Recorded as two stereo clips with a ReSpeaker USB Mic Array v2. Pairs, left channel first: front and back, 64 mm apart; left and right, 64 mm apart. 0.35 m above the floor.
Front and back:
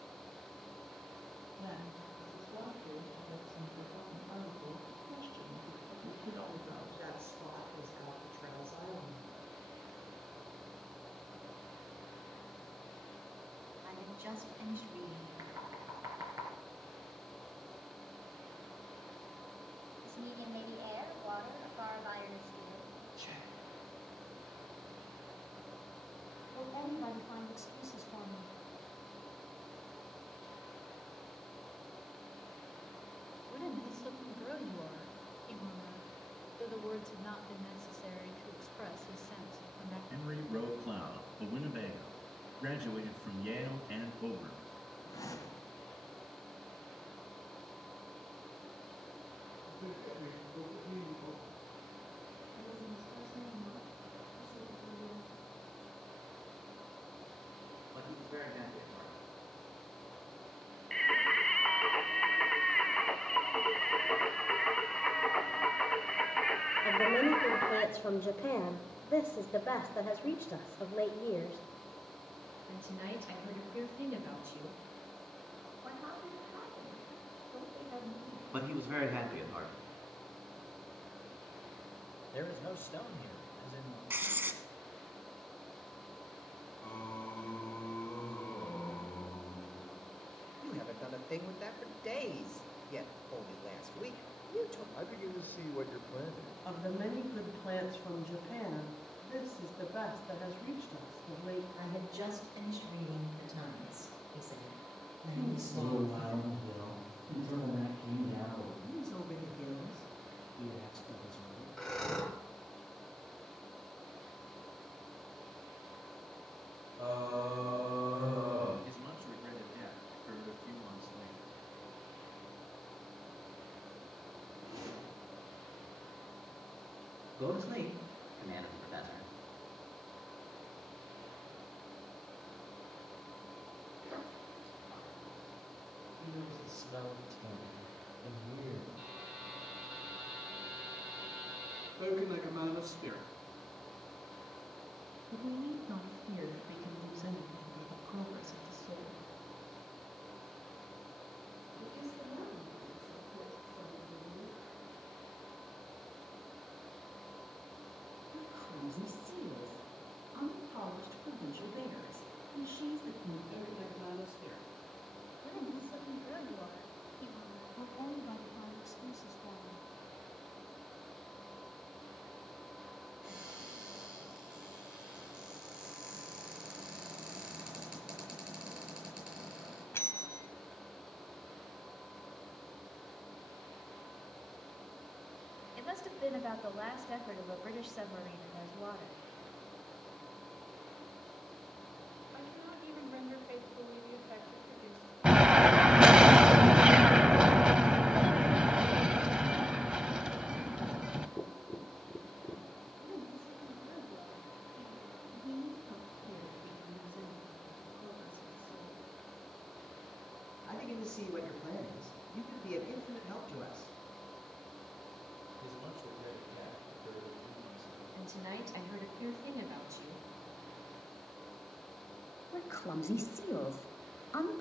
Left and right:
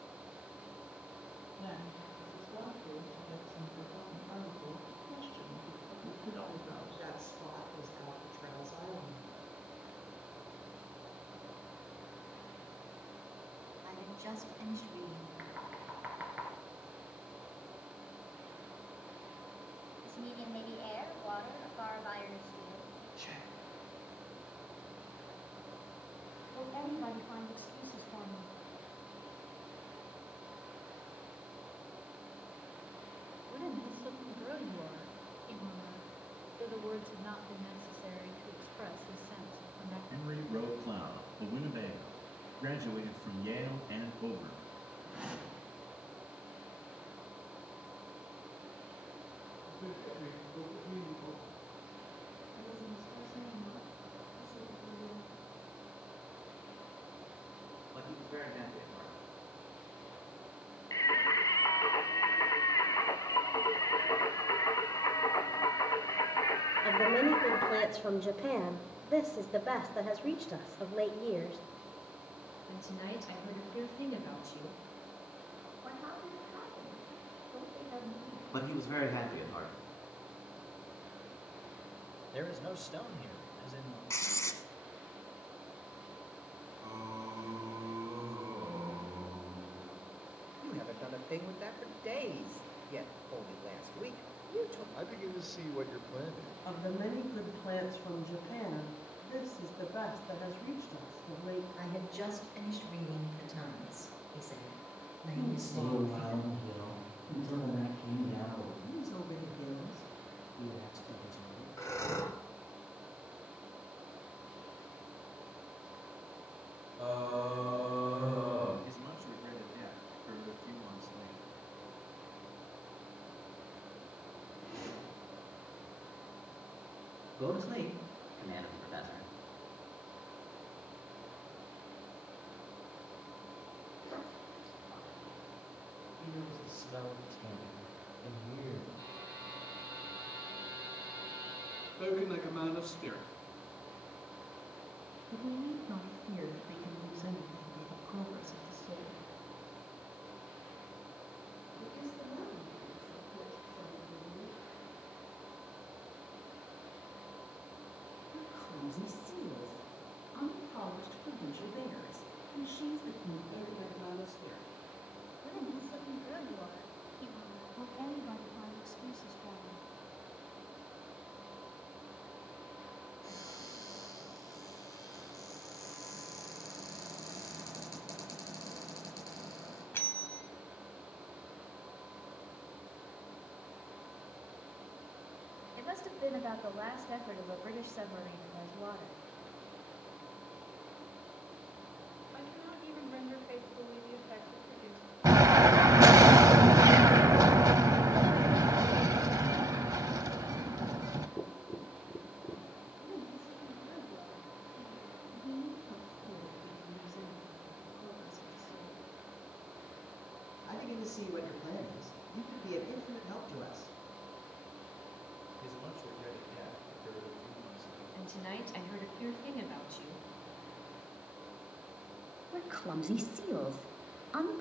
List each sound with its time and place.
1.6 s a woman speaking: 160° left, 9 m; by 7.1 s 175° left, 3 m
7.0 s a woman speaking: 130° right, 5.5 m
13.8 s a woman speaking: 125° right, 3 m
15.4 s knocking: 160° right, 3 m
20.0 s a woman speaking: 155° left, 2.5 m
23.2 s whispering: 170° right, 5.5 m
26.5 s a woman speaking: 30° left, 2.5 m
33.5 s a woman speaking: 70° right, 1.3 m
40.1 s a man speaking: 125° right, 2 m
45.0 s a whoosh: 15° right, 2.5 m
49.7 s a man speaking: 145° left, 4.5 m
52.5 s a woman speaking: 130° left, 8.5 m
57.9 s a man speaking: 150° right, 4.5 m
60.9 s singing: 80° left, 0.7 m
66.8 s a woman speaking: 10° right, 1.2 m
72.7 s a woman speaking: 125° left, 5.5 m
75.8 s a woman speaking: 130° right, 1.8 m
78.5 s a man speaking: 115° left, 2.5 m
82.3 s a man speaking: straight ahead, 1.3 m
84.1 s writing: 125° left, 1.1 m
86.8 s singing: 60° right, 0.8 m
90.6 s a man speaking: 70° right, 1.2 m
94.9 s a man speaking: straight ahead, 1.2 m
96.7 s a woman speaking: 85° left, 1.9 m
101.8 s a woman speaking: straight behind, 6 m
105.3 s a man speaking: 145° left, 6 m
108.8 s a man speaking: 80° left, 2.5 m
111.8 s breathing: 80° left, 1.8 m
117.0 s singing: 175° right, 5.5 m
118.8 s a man speaking: 125° right, 2.5 m
124.5 s a whoosh: 165° left, 7 m
127.4 s a man speaking: 140° right, 4.5 m
134.0 s a splash: 110° left, 7.5 m
136.2 s a man speaking: 145° left, 7 m
139.0 s a buzzer: 115° left, 8 m
142.0 s a man speaking: 165° left, 3 m
145.3 s a woman speaking: 140° right, 3 m
151.8 s a woman speaking: 145° left, 9 m
158.3 s a woman speaking: 140° left, 4.5 m
163.5 s a man speaking: 110° left, 9 m
165.4 s a woman speaking: 40° left, 1.7 m
167.8 s a woman speaking: 15° left, 2.0 m
173.2 s a cupboard door: 105° left, 6.5 m
179.9 s a bell: 45° left, 0.9 m
185.8 s a woman speaking: 95° right, 1.5 m
192.3 s a woman speaking: 140° right, 2 m
195.2 s an explosion: 105° right, 0.6 m
201.4 s tapping: 45° left, 0.8 m
203.0 s a woman speaking: 140° left, 6.5 m
205.3 s a woman speaking: 120° left, 3.5 m
210.7 s a man speaking: 80° left, 3.5 m
215.6 s a man speaking: 175° right, 6 m
218.1 s a woman speaking: 155° left, 2.5 m
222.5 s a woman speaking: 20° right, 1.4 m